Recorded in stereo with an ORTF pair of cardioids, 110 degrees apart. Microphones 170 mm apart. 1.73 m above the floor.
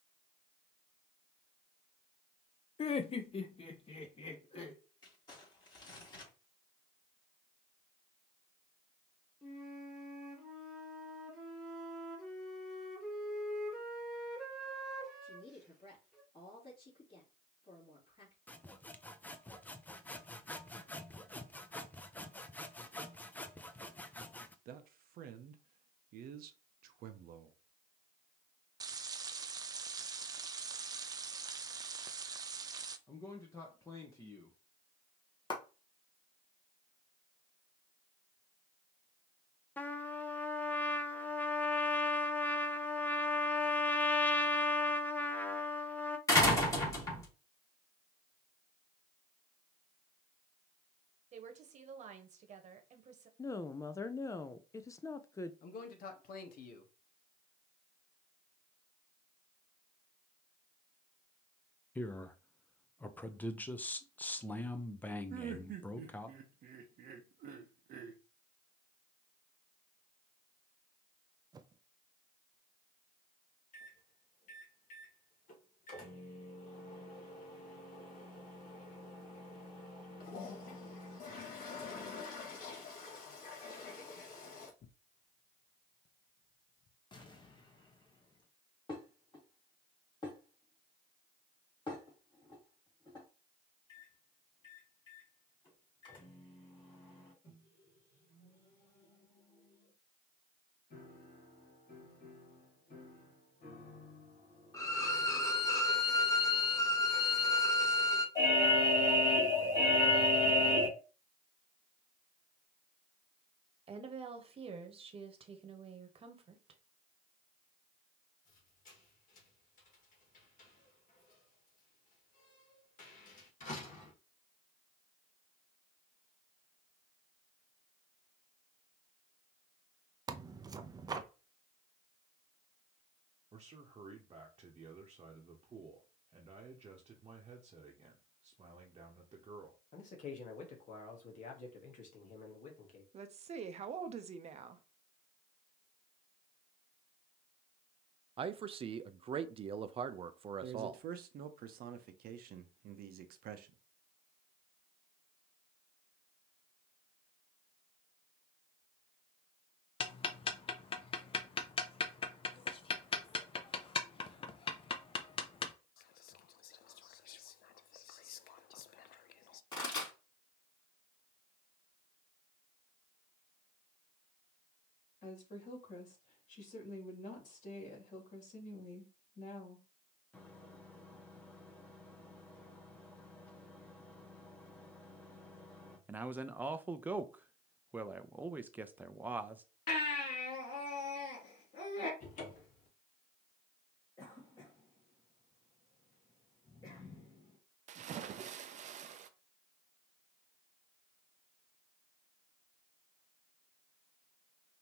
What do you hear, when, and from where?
2.8 s laughter: 35° left, 0.6 m
5.0 s crumpling: 25° left, 3 m
9.4 s a flute: straight ahead, 1.5 m
15.2 s a woman speaking: 35° left, 2.5 m
18.5 s sawing: 10° left, 0.5 m
24.6 s a man speaking: 65° right, 0.7 m
28.8 s frying: 25° right, 0.6 m
33.1 s a man speaking: 20° left, 1.0 m
35.5 s a clap: 30° left, 1.1 m
39.8 s a trumpet: 10° left, 0.6 m
46.3 s a door slam: 20° left, 2.5 m
51.3 s a woman speaking: 45° right, 1.2 m
53.4 s a woman speaking: 20° left, 0.6 m
55.6 s a man speaking: 60° left, 1.2 m
62.0 s a man speaking: 10° left, 0.7 m
65.3 s laughter: 60° right, 0.8 m
71.5 s a whoosh: 25° right, 0.5 m
73.7 s a microwave: 55° left, 2 m
80.2 s a toilet flushing: 65° left, 2 m
84.8 s tearing paper: 50° left, 0.9 m
87.1 s an explosion: 30° left, 1.3 m
88.9 s dishes clattering: 30° left, 2.5 m
93.9 s a microwave: 30° left, 3.5 m
97.4 s a microwave: 20° left, 2.5 m
100.9 s a piano: 55° left, 2.5 m
104.7 s a violin: 20° left, 1.3 m
108.3 s an alarm: 20° left, 2.5 m
113.9 s a woman speaking: 35° right, 1.2 m
118.5 s a squeak: 55° left, 1.9 m
123.6 s a door slam: 50° left, 2 m
130.3 s tearing paper: 25° right, 0.6 m
133.5 s a man speaking: 30° right, 1.0 m
139.9 s a man speaking: 50° left, 1.4 m
143.1 s a woman speaking: 45° right, 0.7 m
148.4 s a man speaking: 35° right, 0.5 m
150.6 s a man speaking: 65° right, 0.8 m
160.0 s ticking: 35° left, 0.6 m
166.0 s whispering: 65° left, 0.5 m
169.7 s a pop: 30° left, 3 m
175.2 s a woman speaking: 50° left, 2.5 m
180.3 s a microwave: 10° left, 1.3 m
186.1 s a man speaking: 10° right, 0.6 m
189.9 s a baby crying: 60° left, 2.5 m
192.2 s a cupboard door: 50° left, 1.6 m
194.2 s a cough: 20° left, 1.6 m
197.9 s a splash: 45° right, 0.6 m